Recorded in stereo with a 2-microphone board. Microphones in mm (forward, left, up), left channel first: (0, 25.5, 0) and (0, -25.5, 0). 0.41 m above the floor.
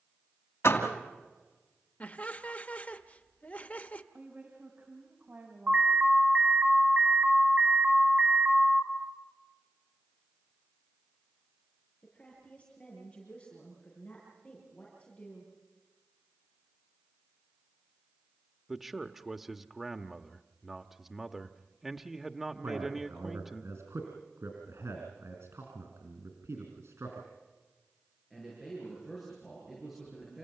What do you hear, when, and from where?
0.6 s a door slam: 70° left (ahead or behind), 2.5 m
2.0 s laughter: 35° left (ahead or behind), 1.2 m
4.1 s a woman speaking: 40° right (ahead or behind), 3 m
5.7 s an alarm: 30° right (ahead or behind), 3.5 m
12.0 s a woman speaking: 30° left (ahead or behind), 8.5 m
18.7 s a man speaking: 5° right (ahead or behind), 0.8 m
22.6 s a man speaking: 75° right (ahead or behind), 4 m
28.3 s a man speaking: centre (ahead or behind), 7.5 m